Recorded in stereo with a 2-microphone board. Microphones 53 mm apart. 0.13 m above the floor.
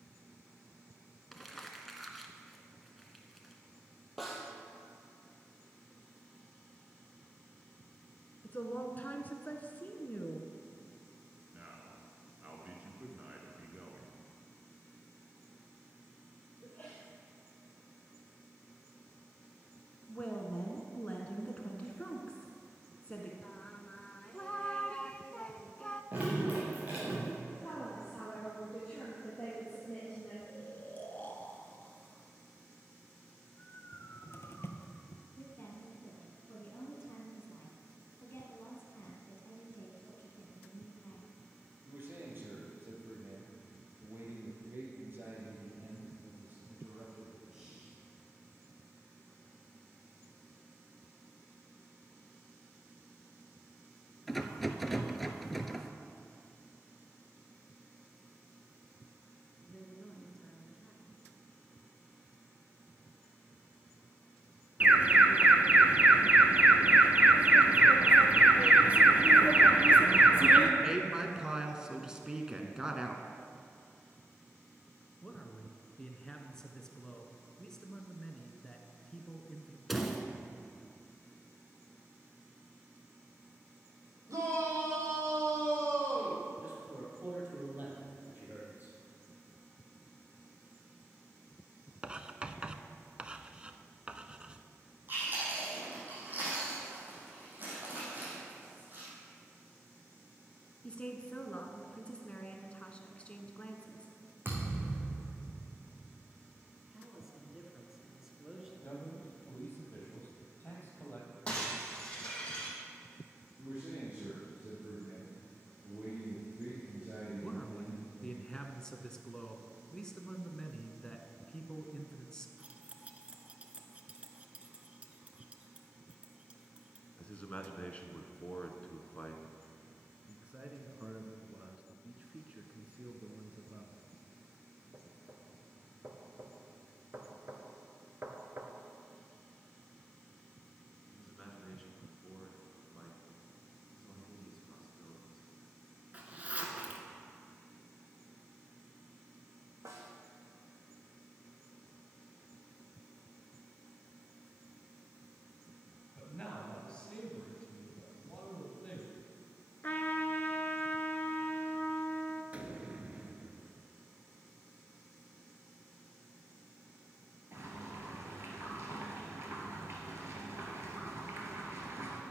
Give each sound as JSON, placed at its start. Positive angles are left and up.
{"t": 1.3, "sound": "crumpling", "side_deg": 0, "distance_m": 1.2}
{"t": 4.2, "sound": "a snare drum", "side_deg": 0, "distance_m": 3.0}
{"t": 8.4, "sound": "a woman speaking", "side_deg": 35, "distance_m": 1.2}
{"t": 11.5, "sound": "a man speaking", "side_deg": -30, "distance_m": 1.9}
{"t": 16.6, "sound": "a sneeze", "side_deg": 35, "distance_m": 4.0}
{"t": 20.1, "sound": "a woman speaking", "side_deg": 25, "distance_m": 1.2}
{"t": 23.4, "sound": "singing", "side_deg": 20, "distance_m": 0.6}
{"t": 26.1, "sound": "dripping", "side_deg": -30, "distance_m": 4.5}
{"t": 27.5, "sound": "a woman speaking", "side_deg": 20, "distance_m": 3.5}
{"t": 30.5, "sound": "snoring", "side_deg": 35, "distance_m": 1.3}
{"t": 33.9, "sound": "a cupboard door", "side_deg": 50, "distance_m": 1.0}
{"t": 35.4, "sound": "a woman speaking", "side_deg": 45, "distance_m": 3.0}
{"t": 41.9, "sound": "a man speaking", "side_deg": -40, "distance_m": 3.5}
{"t": 47.5, "sound": "breathing", "side_deg": -10, "distance_m": 4.0}
{"t": 54.3, "sound": "a rattle", "side_deg": 0, "distance_m": 0.8}
{"t": 59.6, "sound": "a woman speaking", "side_deg": 10, "distance_m": 1.4}
{"t": 64.8, "sound": "an alarm", "side_deg": -25, "distance_m": 0.9}
{"t": 70.8, "sound": "a woman speaking", "side_deg": -15, "distance_m": 1.1}
{"t": 75.2, "sound": "a man speaking", "side_deg": 10, "distance_m": 1.2}
{"t": 79.9, "sound": "a door slam", "side_deg": 0, "distance_m": 1.2}
{"t": 84.3, "sound": "a shout", "side_deg": -75, "distance_m": 4.5}
{"t": 86.6, "sound": "a man speaking", "side_deg": -35, "distance_m": 4.0}
{"t": 92.0, "sound": "writing", "side_deg": -20, "distance_m": 0.6}
{"t": 95.1, "sound": "chewing", "side_deg": -35, "distance_m": 5.0}
{"t": 100.8, "sound": "a woman speaking", "side_deg": 25, "distance_m": 1.1}
{"t": 104.5, "sound": "a thud", "side_deg": -40, "distance_m": 3.0}
{"t": 106.9, "sound": "a man speaking", "side_deg": -10, "distance_m": 2.0}
{"t": 108.8, "sound": "a man speaking", "side_deg": 35, "distance_m": 4.0}
{"t": 111.5, "sound": "breaking glass", "side_deg": 20, "distance_m": 3.0}
{"t": 113.6, "sound": "a man speaking", "side_deg": -25, "distance_m": 4.0}
{"t": 117.4, "sound": "a man speaking", "side_deg": 15, "distance_m": 1.1}
{"t": 122.6, "sound": "cutlery clinking", "side_deg": -25, "distance_m": 1.0}
{"t": 127.2, "sound": "a man speaking", "side_deg": 25, "distance_m": 1.1}
{"t": 130.3, "sound": "a man speaking", "side_deg": -25, "distance_m": 1.1}
{"t": 134.9, "sound": "knocking", "side_deg": -50, "distance_m": 1.1}
{"t": 141.1, "sound": "a man speaking", "side_deg": 5, "distance_m": 1.9}
{"t": 146.1, "sound": "a zipper", "side_deg": -30, "distance_m": 1.6}
{"t": 149.8, "sound": "a snare drum", "side_deg": -75, "distance_m": 2.5}
{"t": 156.2, "sound": "a man speaking", "side_deg": 20, "distance_m": 3.0}
{"t": 159.8, "sound": "a trumpet", "side_deg": 35, "distance_m": 0.8}
{"t": 162.5, "sound": "an explosion", "side_deg": -25, "distance_m": 0.5}
{"t": 167.5, "sound": "boiling", "side_deg": -55, "distance_m": 2.5}